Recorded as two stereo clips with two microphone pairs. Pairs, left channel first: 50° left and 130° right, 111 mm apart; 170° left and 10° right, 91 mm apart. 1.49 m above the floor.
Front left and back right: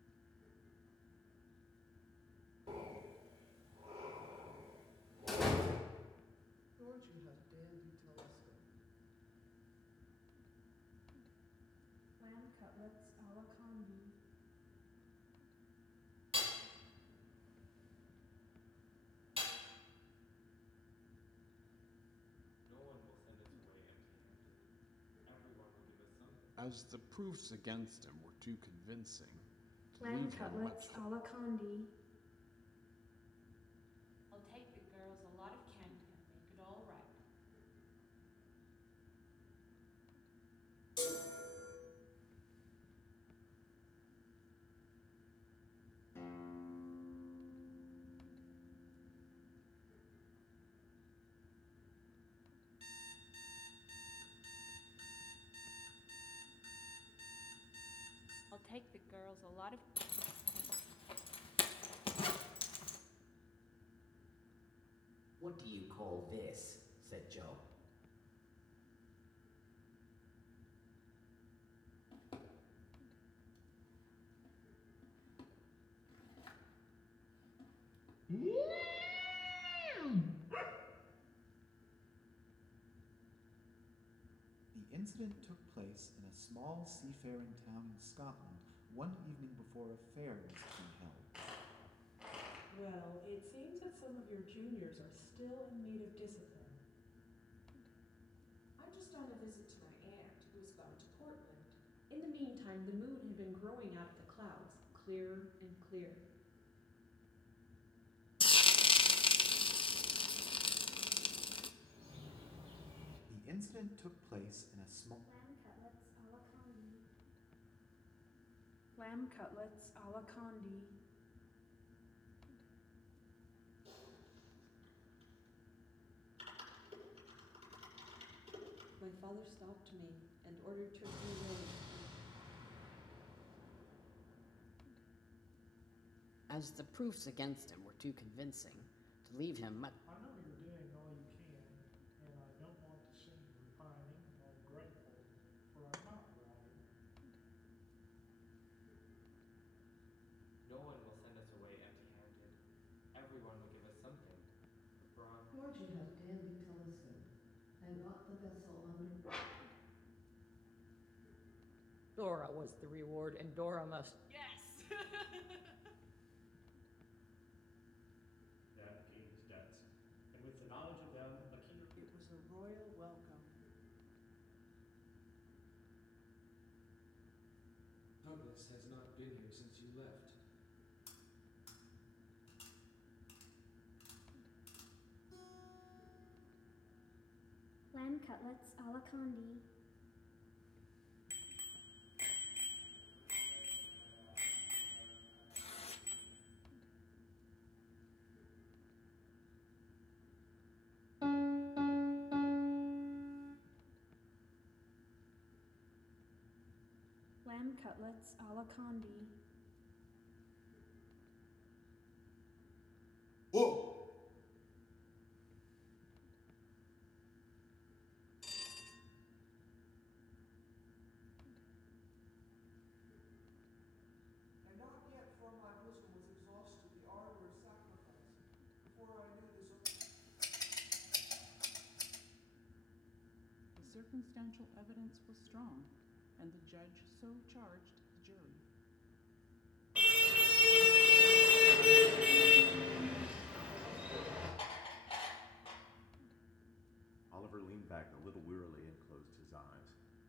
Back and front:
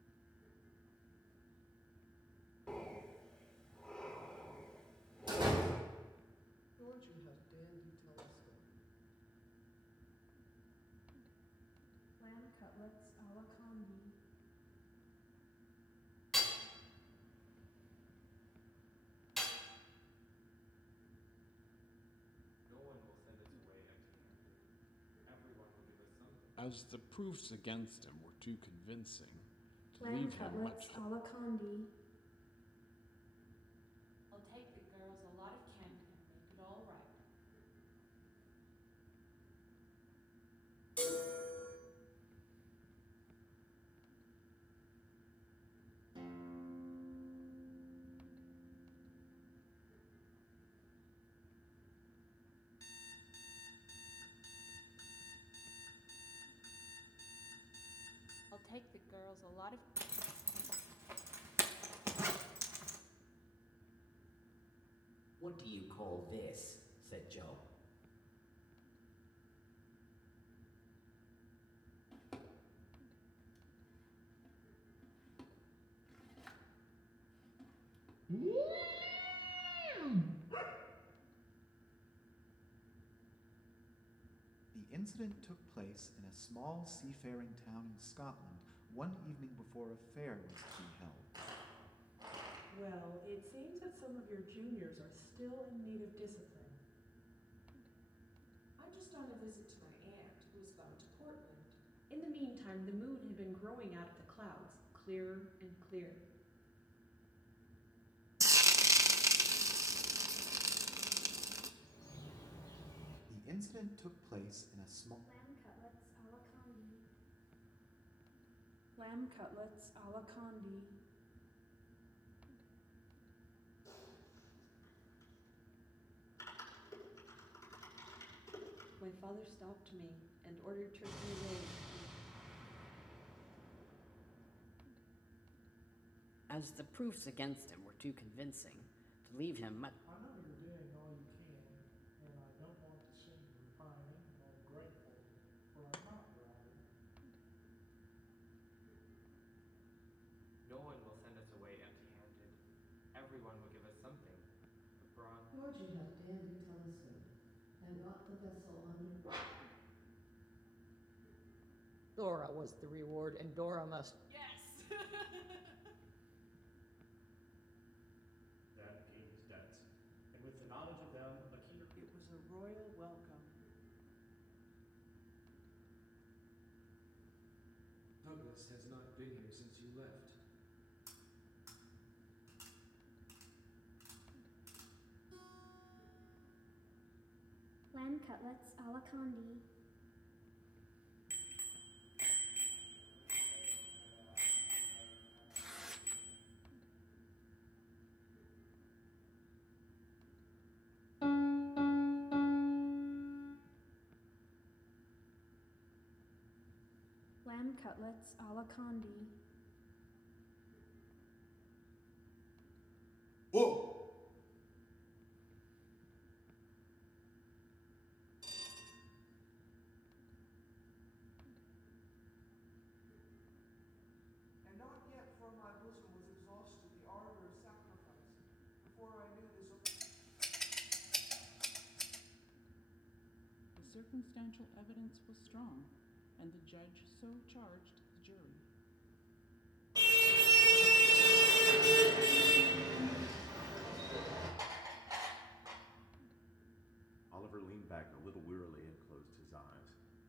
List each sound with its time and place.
2.7 s breathing: 115° right, 2 m
5.3 s a door slam: 35° right, 7.5 m
6.8 s a woman speaking: straight behind, 3 m
8.2 s a microwave: 30° left, 3.5 m
12.2 s a woman speaking: 170° right, 5.5 m
16.3 s hammering: 105° right, 5.5 m
22.6 s a man speaking: 25° left, 9 m
26.6 s a man speaking: 175° left, 0.5 m
30.0 s a woman speaking: 150° left, 2.5 m
34.3 s a woman speaking: 45° right, 4.5 m
41.0 s a chime: 95° left, 2 m
46.1 s a guitar: 10° right, 4 m
52.8 s an alarm clock: 145° right, 3 m
58.5 s a woman speaking: 125° left, 0.7 m
60.0 s a zipper: 40° left, 1.0 m
65.4 s a man speaking: 175° right, 2.5 m
72.1 s a drawer: 80° left, 1.9 m
78.3 s a scream: 35° right, 1.5 m
80.5 s a dog barking: 160° left, 6.5 m
84.7 s a man speaking: 110° right, 1.2 m
90.5 s a crack: 45° right, 8.5 m
92.7 s a woman speaking: 40° left, 5 m
98.8 s a woman speaking: 10° left, 7.5 m
102.1 s a woman speaking: 85° right, 1.7 m
108.4 s frying: 35° left, 0.7 m
111.8 s a bird: 150° right, 4 m
113.3 s a man speaking: 60° right, 1.5 m
115.3 s a woman speaking: 110° right, 2 m
119.0 s a woman speaking: 25° right, 1.2 m
123.8 s typing on a keyboard: 140° right, 7.5 m
129.0 s a woman speaking: 85° right, 1.8 m
131.0 s an explosion: 95° right, 3.5 m
136.5 s a man speaking: 105° left, 0.7 m
140.1 s a man speaking: 45° right, 4.5 m
145.9 s chopping: 170° left, 0.6 m
150.6 s a man speaking: 55° left, 5 m
155.5 s a woman speaking: 30° right, 7 m
159.2 s a whoosh: 30° right, 3.5 m
162.2 s a woman speaking: 55° right, 0.7 m
164.3 s laughter: 45° right, 1.8 m
168.8 s a man speaking: 20° left, 8 m
172.0 s a woman speaking: 75° right, 1.9 m
178.2 s a man speaking: 15° left, 8 m
181.1 s cutlery clinking: 40° left, 3 m
185.3 s a guitar: 5° right, 7.5 m
187.9 s a woman speaking: 10° left, 1.0 m
191.3 s a bicycle bell: 65° right, 3 m
195.5 s tearing paper: 70° left, 0.6 m
201.2 s a piano: 175° right, 2 m
207.4 s a woman speaking: 160° right, 0.8 m
213.5 s a shout: 105° left, 1.6 m
218.4 s a bell: 35° right, 0.9 m
224.6 s a woman speaking: 120° right, 7 m
229.8 s scissors: 85° left, 1.2 m
233.8 s a woman speaking: 170° left, 0.7 m
239.9 s a car horn: 50° right, 4.5 m
244.6 s dishes clattering: 30° left, 3.5 m
247.3 s a man speaking: 110° left, 0.8 m